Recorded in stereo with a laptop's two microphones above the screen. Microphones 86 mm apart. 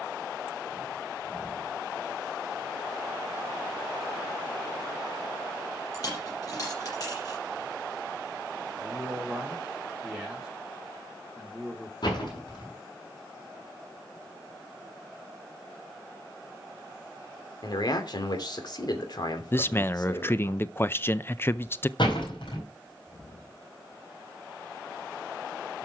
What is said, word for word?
Are you all right? Yeah. And you have In the reaction which succeeded the triumph This of manner of treating the question attributes to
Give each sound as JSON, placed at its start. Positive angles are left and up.
{"t": 5.9, "sound": "a dropped coin", "side_deg": 50, "distance_m": 5.5}
{"t": 8.8, "sound": "a man speaking", "side_deg": -5, "distance_m": 3.0}
{"t": 12.0, "sound": "a door slam", "side_deg": 60, "distance_m": 6.0}
{"t": 17.6, "sound": "a man speaking", "side_deg": 55, "distance_m": 2.5}
{"t": 19.5, "sound": "a man speaking", "side_deg": 25, "distance_m": 0.6}
{"t": 22.0, "sound": "a door slam", "side_deg": 70, "distance_m": 4.5}